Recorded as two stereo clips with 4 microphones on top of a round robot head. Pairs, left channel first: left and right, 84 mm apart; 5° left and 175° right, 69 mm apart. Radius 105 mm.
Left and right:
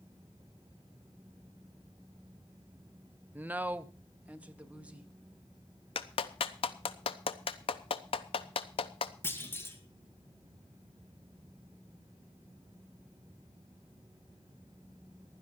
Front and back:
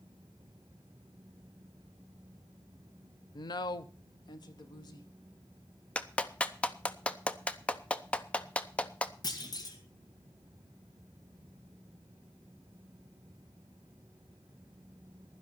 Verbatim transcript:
No, answered the Woozy.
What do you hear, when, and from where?
3.4 s a woman speaking: 20° right, 0.6 m; by 5.1 s 15° right, 2 m
6.0 s a clap: 75° left, 0.8 m
9.2 s a clunk: 25° left, 2.5 m